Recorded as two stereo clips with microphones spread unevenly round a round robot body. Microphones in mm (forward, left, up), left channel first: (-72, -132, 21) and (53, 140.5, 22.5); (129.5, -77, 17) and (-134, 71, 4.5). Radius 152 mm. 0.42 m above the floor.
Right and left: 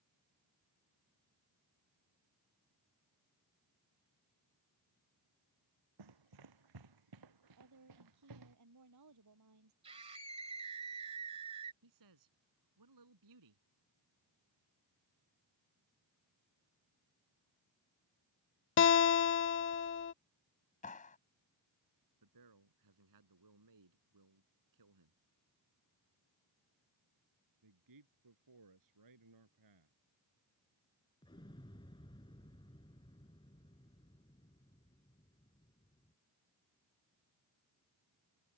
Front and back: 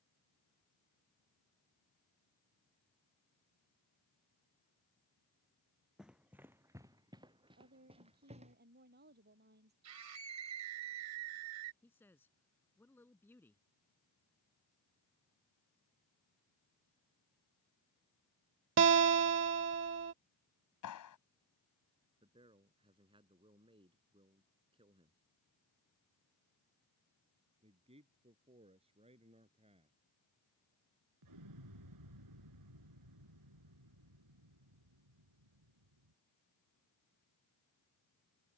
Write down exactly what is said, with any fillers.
other and keener and more knowledgeable minds. He says, what a little beauty. But Daryl hasn't had the will made, will kill him. The gate before us, right in our path.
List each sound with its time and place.
6.0 s running footsteps: 60° left; by 8.6 s 80° left
7.6 s a woman speaking: 95° left
9.8 s a scream: 135° left
11.8 s a man speaking: 55° left
18.8 s a guitar: 160° right
20.8 s a clap: 50° right
22.2 s a man speaking: 80° left
27.6 s a man speaking: 80° left
31.2 s an explosion: 170° left